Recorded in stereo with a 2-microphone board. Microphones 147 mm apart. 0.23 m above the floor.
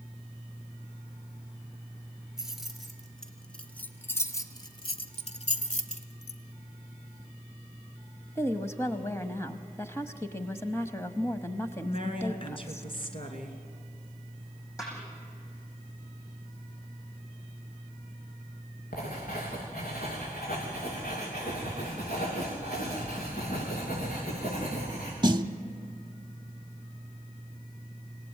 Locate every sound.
2.4 s keys jangling: 5° right (ahead or behind), 2.5 m; by 6.4 s 50° left (ahead or behind), 1.4 m
8.3 s a woman speaking: 20° left (ahead or behind), 1.1 m
11.8 s a woman speaking: 35° left (ahead or behind), 3 m
14.8 s a snare drum: 25° left (ahead or behind), 7.5 m
18.9 s writing: 75° left (ahead or behind), 8 m
25.2 s a snare drum: 30° right (ahead or behind), 0.7 m